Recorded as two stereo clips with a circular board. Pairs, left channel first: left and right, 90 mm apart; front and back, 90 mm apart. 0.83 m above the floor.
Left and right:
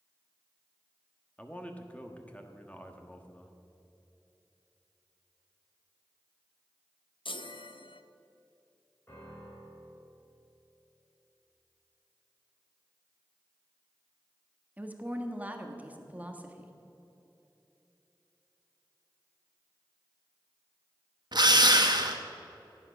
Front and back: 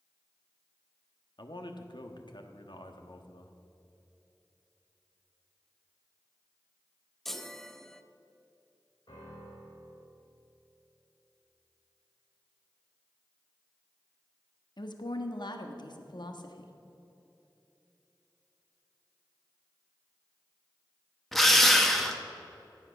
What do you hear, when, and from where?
1.4 s a man speaking: 15° left, 1.2 m
7.2 s a chime: 85° left, 0.7 m
9.1 s a piano: 25° left, 5.5 m
14.8 s a woman speaking: 20° right, 1.1 m
21.3 s a drill: 85° right, 1.2 m